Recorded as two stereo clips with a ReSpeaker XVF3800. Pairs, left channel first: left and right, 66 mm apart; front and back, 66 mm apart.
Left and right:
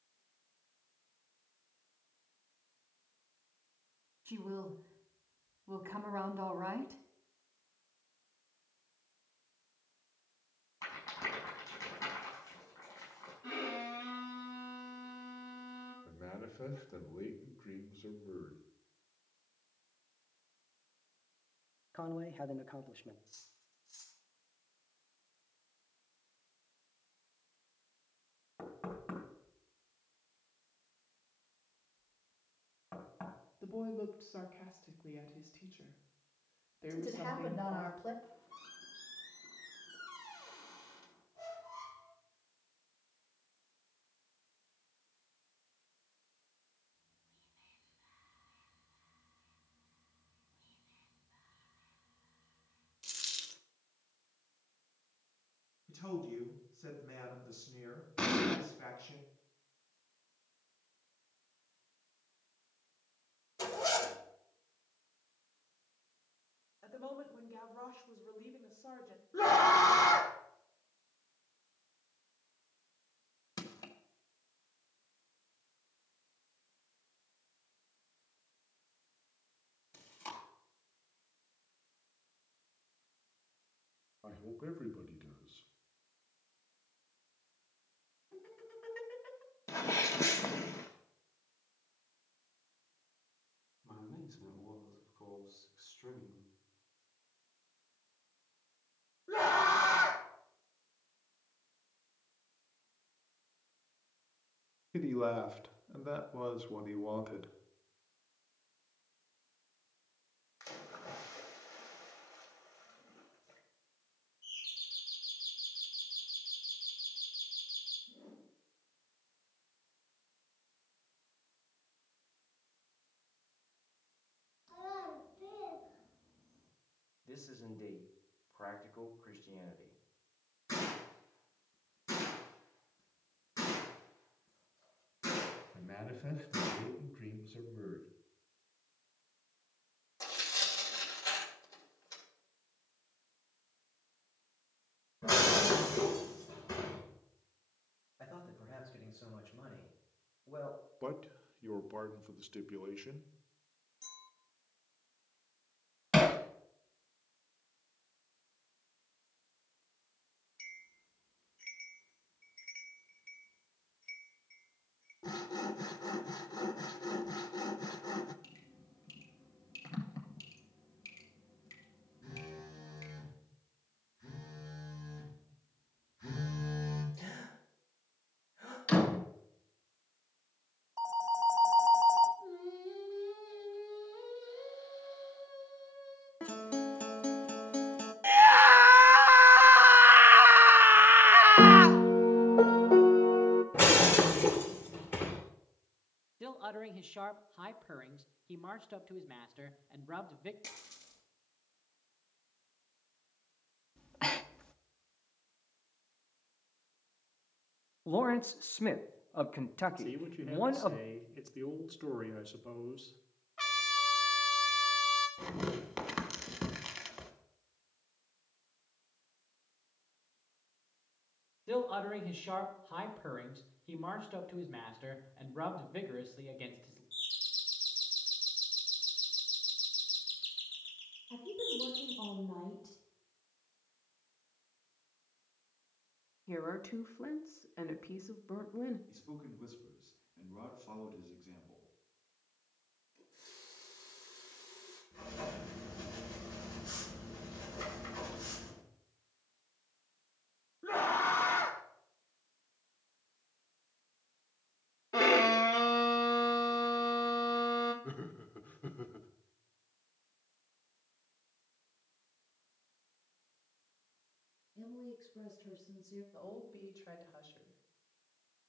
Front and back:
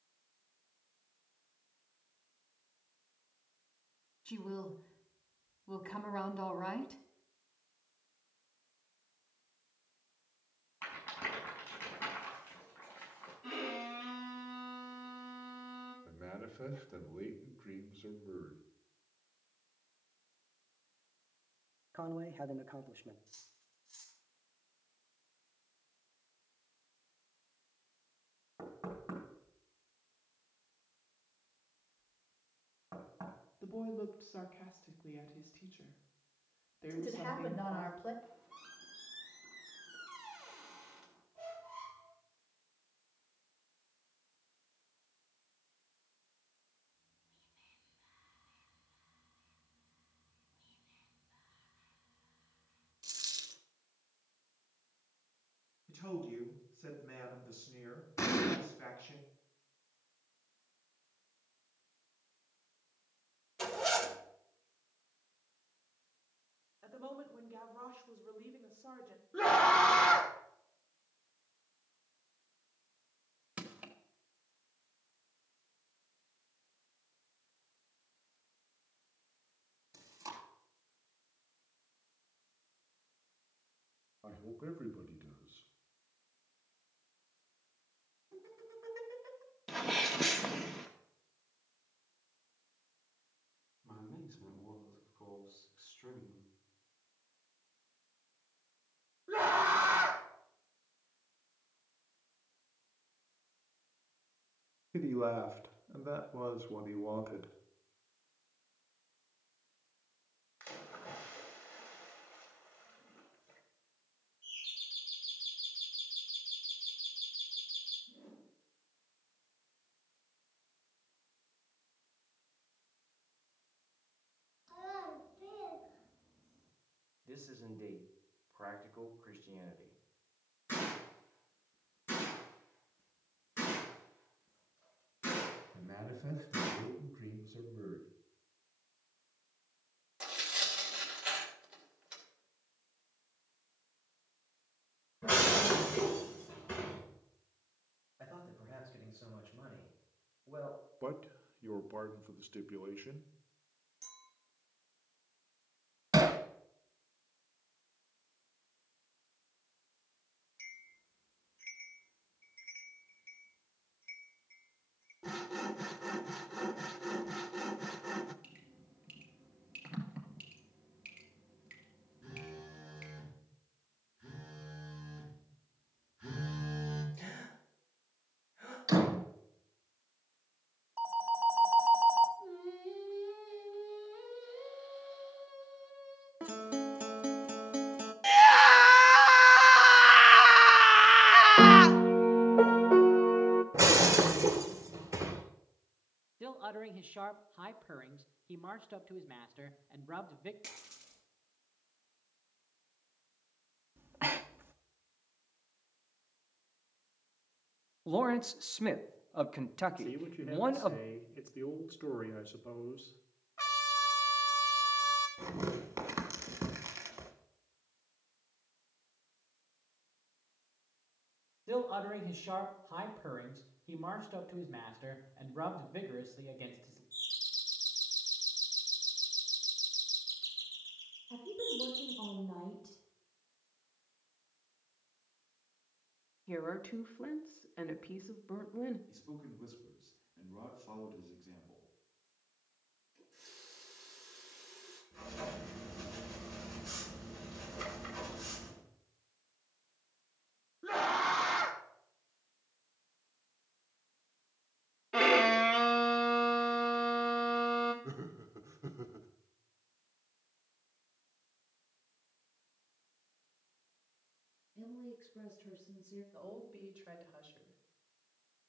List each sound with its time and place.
4.2 s a woman speaking: 65° right, 1.4 m
10.8 s a rattle: 55° left, 5.5 m
13.4 s a violin: 90° left, 7 m
16.1 s a man speaking: 105° left, 2 m
21.9 s a man speaking: 150° left, 0.7 m
23.3 s cutlery clinking: 75° left, 3 m
28.6 s knocking: 150° left, 3 m
33.6 s a woman speaking: 45° left, 1.6 m
36.9 s a woman speaking: 60° left, 3 m
38.2 s a squeak: 100° left, 2.5 m
41.4 s a squeak: 70° left, 4 m
46.9 s whispering: 95° left, 4.5 m
53.0 s a dropped coin: straight behind, 0.8 m
55.9 s a man speaking: 60° left, 5 m
58.2 s an explosion: 20° left, 1.6 m
63.6 s a zipper: 80° left, 1.7 m
66.8 s a woman speaking: 120° left, 1.7 m
69.3 s a scream: 75° left, 2.0 m
73.6 s crushing: 110° left, 1.1 m
79.9 s chewing: 145° left, 3.5 m
84.2 s a man speaking: straight behind, 1.3 m
88.3 s laughter: 155° left, 3 m
89.7 s a sneeze: 85° left, 0.8 m
93.8 s a man speaking: 65° left, 3.5 m
99.3 s a scream: 120° left, 2.5 m
104.9 s a man speaking: 170° right, 1.3 m
110.6 s a splash: 60° left, 3 m
114.4 s a doorbell: 70° left, 6.5 m
118.1 s a whoosh: 80° left, 6 m
124.7 s a child speaking: 95° left, 6 m
127.2 s a man speaking: 125° left, 2.0 m
130.7 s a gunshot: 55° left, 6.5 m
135.7 s a man speaking: 155° left, 2.5 m
140.2 s tearing paper: 105° left, 2.5 m
145.2 s breaking glass: 65° left, 5 m
148.2 s a man speaking: 110° left, 3 m
151.0 s a man speaking: 155° right, 0.8 m
154.0 s a clink: 75° left, 8 m
156.1 s hammering: 170° left, 1.4 m
160.6 s a bell: 25° left, 1.3 m
165.2 s sawing: 90° left, 0.8 m
168.4 s dripping: 110° left, 2 m
172.2 s a phone buzzing: 105° left, 4.5 m
177.1 s a gasp: 65° left, 8 m
178.9 s a door slam: 155° left, 3 m
181.0 s a phone ringing: 120° right, 0.7 m
182.4 s singing: 100° left, 4 m
186.4 s a guitar: 135° left, 0.8 m
188.2 s a scream: 85° right, 0.6 m
191.6 s a piano: 70° left, 0.9 m
193.7 s breaking glass: 145° left, 1.9 m
196.4 s a man speaking: 145° right, 0.6 m
200.6 s a dropped coin: 100° left, 5 m
204.0 s breathing: 155° left, 0.5 m
208.1 s a man speaking: 105° left, 0.6 m
210.0 s a man speaking: 10° left, 1.1 m
213.6 s a trumpet: 10° left, 1.5 m
215.4 s tearing paper: straight behind, 1.4 m
221.7 s a man speaking: 160° left, 1.4 m
227.1 s a doorbell: 150° left, 3.5 m
231.3 s a woman speaking: 80° left, 2.5 m
236.5 s a woman speaking: 55° left, 1.0 m
239.1 s a man speaking: 95° left, 5 m
243.2 s a running tap: 85° left, 7.5 m
245.1 s writing: 85° left, 7.5 m
250.8 s a scream: 80° left, 1.1 m
255.1 s a violin: 80° left, 1.5 m
258.0 s laughter: 150° left, 1.2 m
264.8 s a woman speaking: 55° left, 8 m
266.3 s a woman speaking: 110° left, 2.5 m